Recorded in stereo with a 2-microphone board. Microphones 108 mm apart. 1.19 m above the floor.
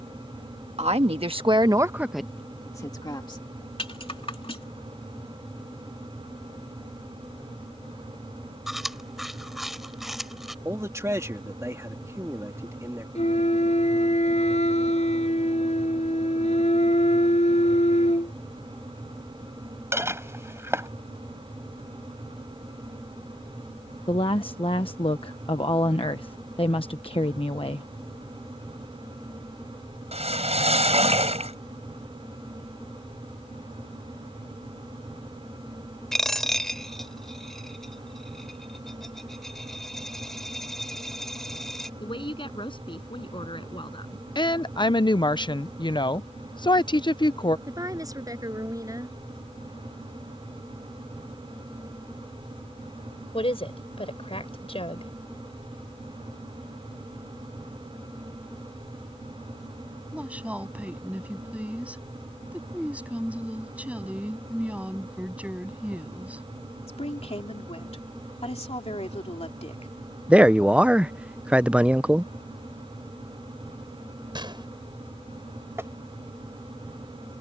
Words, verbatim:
I'm neither square nor crooked, said Scraps. All the treasure that they had accumulated in their... The last, last look of all on earth, they must have carried me away. The way you get roast beef when you order it well done. And I'm a new Martian, you know, so I teach a few core... Goodbye, Miss Rebecca Rowena. What is it but a cracked jug? My shawl, Peyton, if you please. The breeze comes a little chilly from yon verdure hills. Spring came and went, but I saw very little of Dick. There you are, cried the bunny uncle.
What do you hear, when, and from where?
0.8 s a woman speaking: 75° right (ahead or behind); by 3.5 s 45° left (ahead or behind)
3.8 s a rattle: 55° left (ahead or behind)
8.7 s chewing: 5° right (ahead or behind)
10.7 s a man speaking: 25° right (ahead or behind)
13.2 s a flute: 80° left
19.9 s dishes clattering: 25° right (ahead or behind)
24.1 s a woman speaking: 55° left (ahead or behind)
30.1 s a whoosh: 75° right (ahead or behind)
36.1 s a dropped coin: 5° left (ahead or behind)
42.0 s a woman speaking: 50° left (ahead or behind)
44.4 s a woman speaking: 45° left (ahead or behind)
47.7 s a woman speaking: 35° right (ahead or behind)
53.3 s a woman speaking: 60° left (ahead or behind)
60.1 s a woman speaking: 15° right (ahead or behind)
66.9 s a woman speaking: 70° left (ahead or behind)
70.3 s a man speaking: 10° right (ahead or behind)
74.3 s a gunshot: 45° right (ahead or behind)
75.8 s tapping: 25° right (ahead or behind)